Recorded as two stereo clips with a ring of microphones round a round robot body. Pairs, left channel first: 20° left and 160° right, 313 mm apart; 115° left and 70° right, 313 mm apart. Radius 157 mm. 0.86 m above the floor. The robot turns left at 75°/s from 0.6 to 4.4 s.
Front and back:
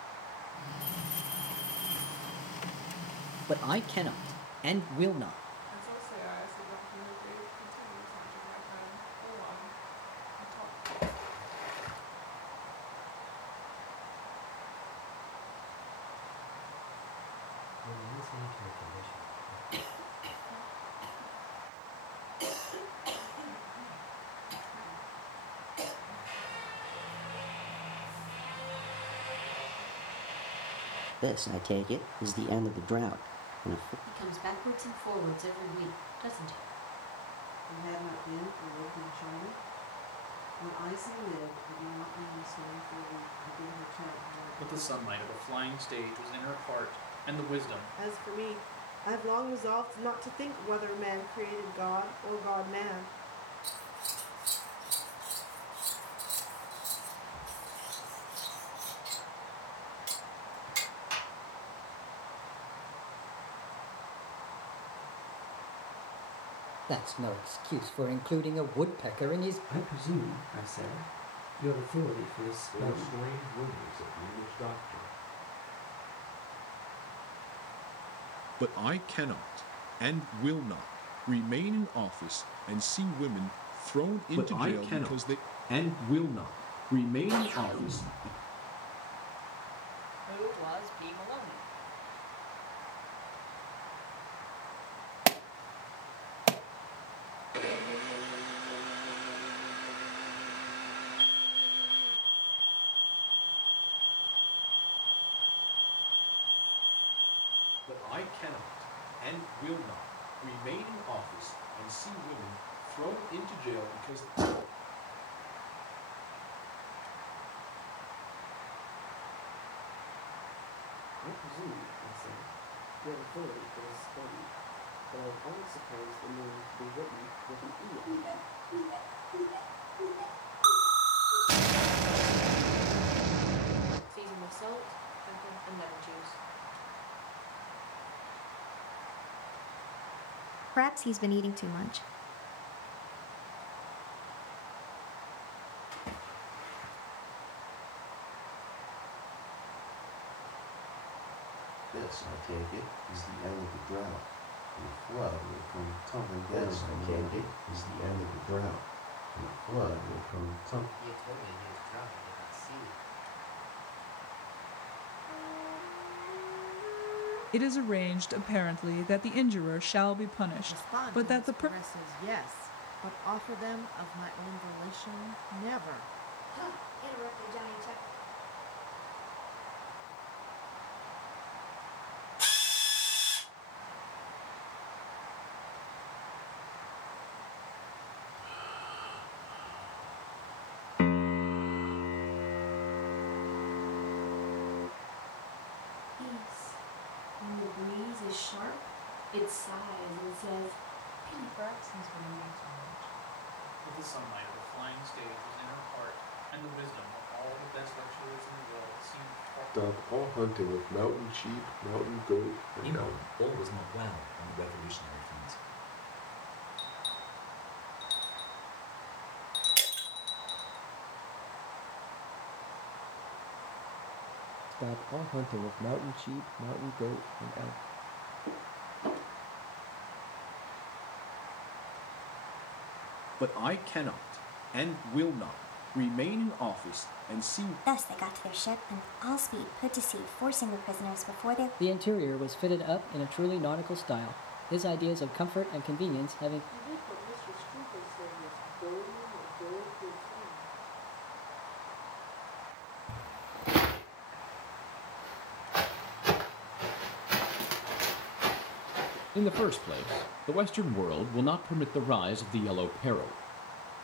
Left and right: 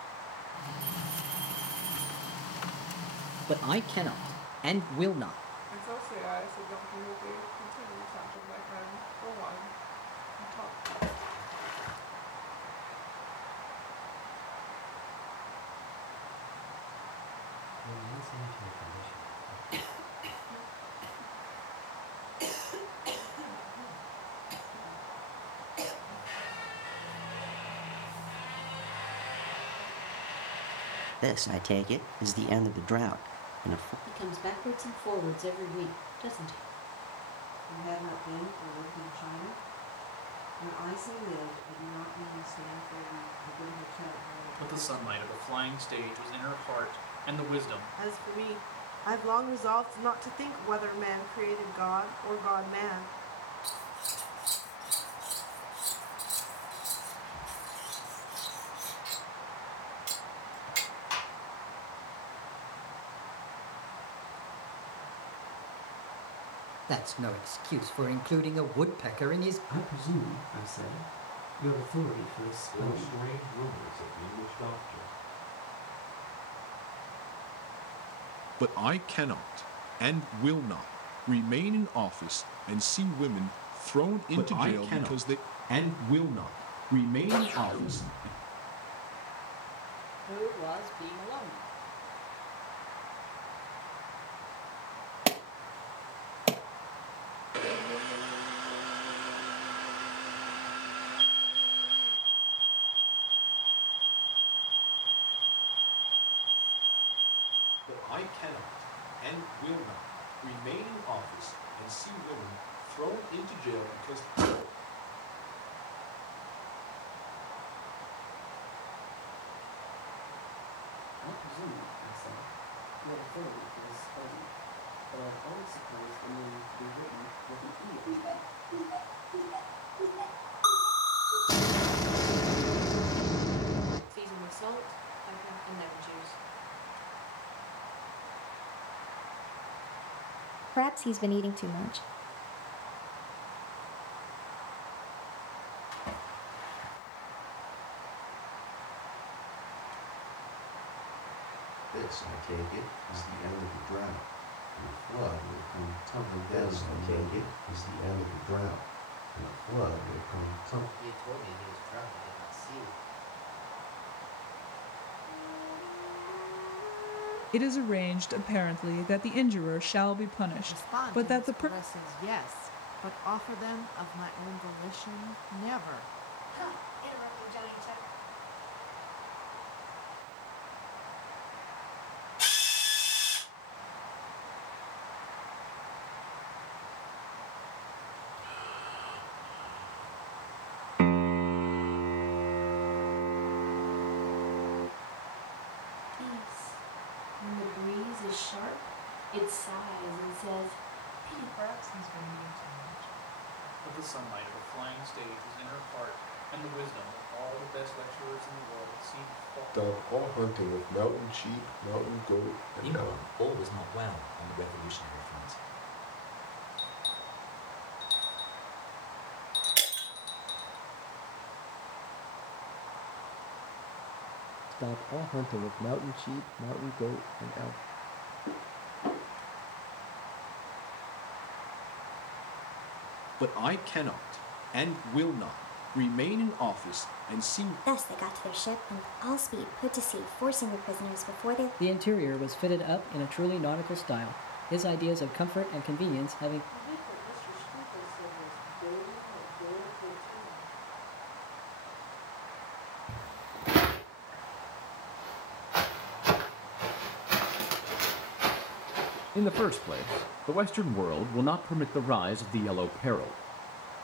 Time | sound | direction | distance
0.8 | a bell | 10° right | 7 m
3.5 | a man speaking | 85° right | 0.7 m
5.7 | a woman speaking | 155° right | 4.5 m
10.8 | a splash | 85° left | 2 m
17.8 | a man speaking | 75° left | 4 m
19.7 | a cough | 130° right | 7.5 m
26.0 | a squeak | 135° left | 4 m
31.2 | a man speaking | 85° right | 0.8 m
34.1 | a woman speaking | 175° right | 3.5 m
37.7 | a woman speaking | 75° left | 2.5 m
44.6 | a man speaking | 100° right | 2.0 m
48.0 | a woman speaking | 95° right | 1.4 m
53.6 | scissors | 155° right | 4 m
59.0 | cutlery clinking | 120° right | 5 m
61.1 | a gunshot | 140° left | 2.5 m
66.9 | a man speaking | 85° right | 1.2 m
69.7 | a man speaking | 80° left | 6.5 m
72.7 | a man speaking | 100° left | 3 m
78.6 | a man speaking | 105° right | 0.5 m
84.4 | a man speaking | 65° right | 1.3 m
87.3 | a whoosh | 155° left | 1.1 m
90.3 | a man speaking | 170° right | 2 m
95.3 | an alarm | 140° right | 0.8 m
97.5 | a blender | 105° right | 1.4 m
101.2 | a fire alarm | 120° right | 8.5 m
107.9 | a man speaking | 110° left | 6 m
114.4 | a whoosh | 85° right | 0.9 m
121.2 | a man speaking | 100° left | 2 m
128.1 | laughter | 95° right | 3 m
130.6 | an explosion | 170° right | 1.0 m
134.1 | a woman speaking | 115° right | 3 m
140.8 | a woman speaking | 50° left | 0.8 m
145.9 | a splash | 90° left | 5.5 m
151.9 | a man speaking | 120° left | 6 m
156.5 | a man speaking | 95° left | 3.5 m
160.9 | a man speaking | 135° right | 6 m
165.3 | a flute | 70° left | 3.5 m
167.5 | a woman speaking | 65° left | 0.5 m
170.7 | a woman speaking | 150° left | 0.9 m
176.5 | a woman speaking | 100° left | 4.5 m
182.4 | a drill | 105° left | 6.5 m
188.4 | breathing | 130° right | 7.5 m
191.0 | a piano | 30° right | 0.6 m
196.2 | a woman speaking | 105° right | 8 m
201.6 | a woman speaking | 100° right | 3.5 m
203.8 | a man speaking | 145° right | 4.5 m
209.7 | a man speaking | 110° left | 2.5 m
212.8 | a man speaking | 90° left | 2.5 m
216.8 | a bell | 80° left | 2.5 m
219.8 | breaking glass | 125° right | 2.0 m
224.7 | a man speaking | 165° left | 0.5 m
228.5 | dishes clattering | 150° left | 3 m
233.4 | a man speaking | 105° left | 1.2 m
237.9 | a woman speaking | 60° left | 1.4 m
241.8 | a man speaking | 85° left | 0.7 m
246.7 | a woman speaking | 110° left | 7.5 m
253.1 | footsteps | 130° right | 3 m
259.4 | a man speaking | 45° left | 0.5 m